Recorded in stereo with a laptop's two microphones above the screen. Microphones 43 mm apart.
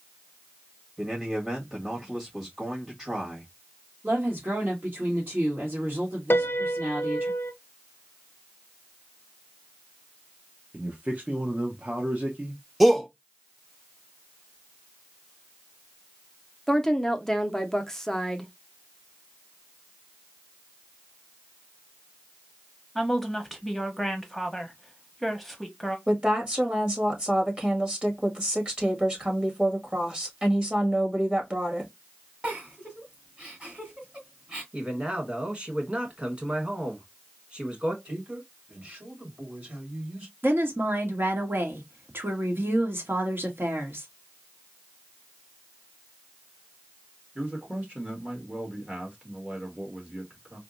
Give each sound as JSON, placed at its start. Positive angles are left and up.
{"t": 1.0, "sound": "a man speaking", "side_deg": -25, "distance_m": 1.7}
{"t": 4.0, "sound": "a woman speaking", "side_deg": -45, "distance_m": 1.6}
{"t": 6.3, "sound": "a piano", "side_deg": 65, "distance_m": 0.6}
{"t": 10.7, "sound": "a man speaking", "side_deg": -35, "distance_m": 0.8}
{"t": 12.8, "sound": "a shout", "side_deg": 0, "distance_m": 0.8}
{"t": 16.7, "sound": "a woman speaking", "side_deg": 10, "distance_m": 0.5}
{"t": 22.9, "sound": "a woman speaking", "side_deg": 5, "distance_m": 1.0}
{"t": 26.1, "sound": "a woman speaking", "side_deg": -30, "distance_m": 1.8}
{"t": 32.4, "sound": "a giggle", "side_deg": -30, "distance_m": 2.0}
{"t": 34.7, "sound": "a man speaking", "side_deg": -30, "distance_m": 1.0}
{"t": 38.0, "sound": "a man speaking", "side_deg": -35, "distance_m": 2.5}
{"t": 40.4, "sound": "a woman speaking", "side_deg": -60, "distance_m": 1.1}
{"t": 47.4, "sound": "a man speaking", "side_deg": -35, "distance_m": 1.5}